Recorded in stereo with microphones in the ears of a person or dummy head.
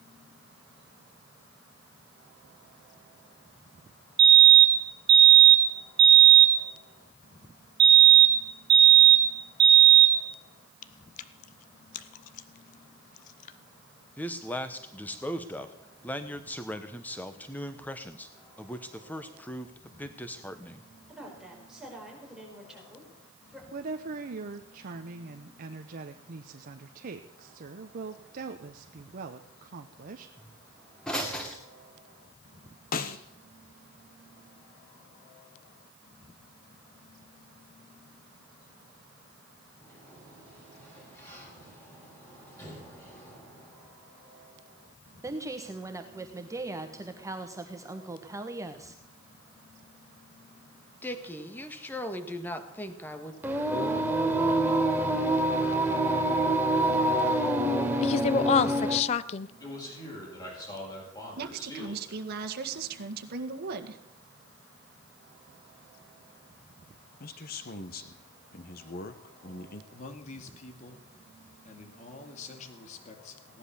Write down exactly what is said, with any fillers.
His last disposed of, Lanyard surrendered himself to new impressions, of which the first proved a bit disheartening. About that, said I with an inward chuckle. For whatever your charming and energetic nieces undertake, sir, will doubtless be well accomplished. Then Jason went up with Medea to the palace of his uncle Peleus. Dickie, you surely do not think I would... Because they were all such shocking. It was here that I saw that father. Next it comes to be Lazarus's turn to bring the wood. Mister Swainson, in his work on the... Among these people, and in all essential respects,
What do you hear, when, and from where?
4.2 s a fire alarm: 30° right (ahead or behind), 5 m
10.8 s chewing: 45° left (ahead or behind), 1.1 m
14.2 s a man speaking: 5° left (ahead or behind), 1.2 m
21.1 s a woman speaking: 5° right (ahead or behind), 5 m
23.7 s a woman speaking: 50° right (ahead or behind), 0.9 m
30.4 s a pop: centre (ahead or behind), 2 m
32.9 s a snare drum: 45° left (ahead or behind), 0.9 m
39.8 s a sliding door: 15° left (ahead or behind), 8.5 m
45.2 s a woman speaking: 20° right (ahead or behind), 1.6 m
51.0 s a woman speaking: 10° left (ahead or behind), 1.8 m
53.4 s singing: 10° right (ahead or behind), 1.8 m
58.0 s a woman speaking: 40° left (ahead or behind), 0.6 m
59.6 s a man speaking: 25° left (ahead or behind), 10 m
61.4 s a woman speaking: 60° right (ahead or behind), 1.8 m
67.2 s a man speaking: 45° left (ahead or behind), 1.4 m
69.9 s a man speaking: 45° left (ahead or behind), 2.5 m